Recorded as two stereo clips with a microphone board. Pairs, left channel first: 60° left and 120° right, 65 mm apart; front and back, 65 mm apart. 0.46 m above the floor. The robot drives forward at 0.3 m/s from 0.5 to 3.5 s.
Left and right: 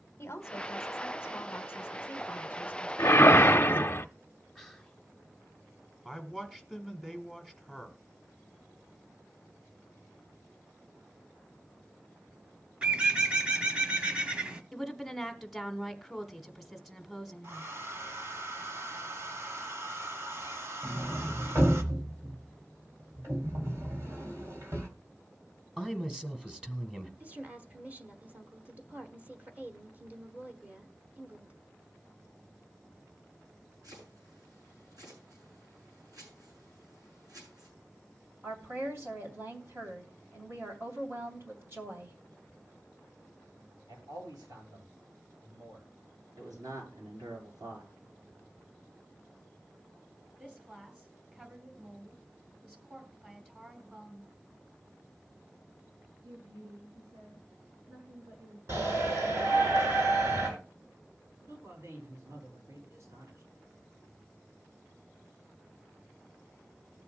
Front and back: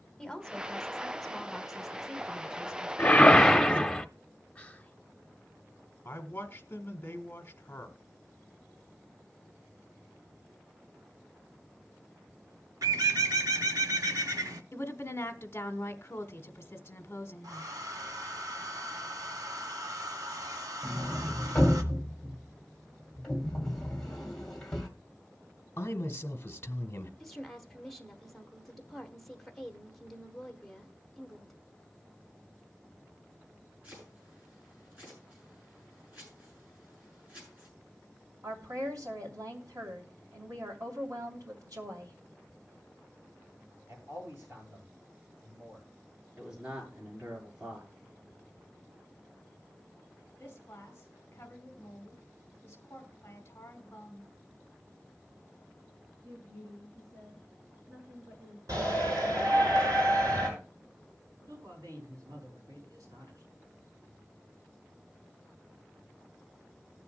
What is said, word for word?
He also placed seven small boxes of tree furniture into Anna's box. I watched them and they watched her. It would have been an act of downright cruelty to persist in opposing him. I myself was telling him... Tristram asked permission of his uncle to depart and seek for aid in the kingdom of Loegria, England. Our prayers are at length heard, and we are overwhelmed with joy. I've always found them, and more. It was not an endurable thought. This glass, covered with mold, was corked by a tarring bone. Your beauty, he said. Nothing but your... Look how vain his mother was greatly astonished.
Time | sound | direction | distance
0.2 | a woman speaking | 75° left | 1.6 m
3.0 | a whoosh | 55° left | 0.5 m
4.5 | whispering | 20° right | 1.0 m
6.0 | a man speaking | 45° right | 1.5 m
12.8 | a bird | 165° left | 0.9 m
14.7 | a woman speaking | 35° right | 1.1 m
17.4 | a hair dryer | 170° right | 1.6 m
20.8 | a sliding door | 80° right | 2 m
25.8 | a man speaking | 45° right | 1.5 m
27.2 | a woman speaking | 85° right | 1.1 m
33.8 | chopping | 115° right | 7 m
38.4 | a woman speaking | 165° right | 3.5 m
43.9 | a man speaking | 130° right | 8 m
46.4 | a man speaking | 110° right | 6.5 m
50.4 | a woman speaking | 55° right | 2.5 m
56.2 | a woman speaking | 140° right | 4.5 m
58.7 | a shout | 155° right | 6 m
61.4 | a man speaking | 160° right | 4.5 m